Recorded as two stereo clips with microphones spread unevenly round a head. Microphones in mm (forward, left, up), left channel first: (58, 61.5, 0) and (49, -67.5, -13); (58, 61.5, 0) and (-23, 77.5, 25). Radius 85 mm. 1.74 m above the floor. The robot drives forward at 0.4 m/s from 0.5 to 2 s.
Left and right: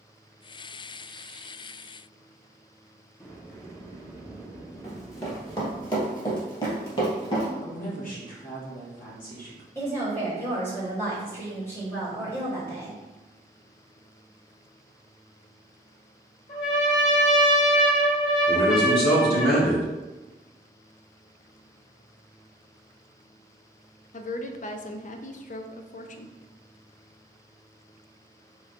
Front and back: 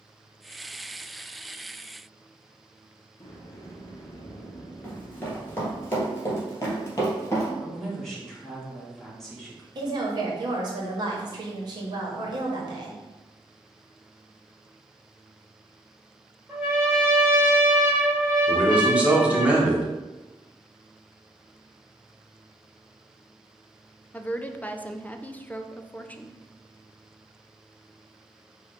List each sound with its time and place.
3.2 s a sliding door: 40° left, 1.0 m
4.8 s running footsteps: 65° left, 1.9 m; by 7.5 s 50° left, 3 m
7.6 s a woman speaking: 75° left, 2 m
9.8 s a woman speaking: 160° left, 1.2 m
16.5 s a trumpet: 95° left, 2.0 m
18.5 s a man speaking: 95° left, 1.5 m
24.1 s a woman speaking: 65° left, 0.5 m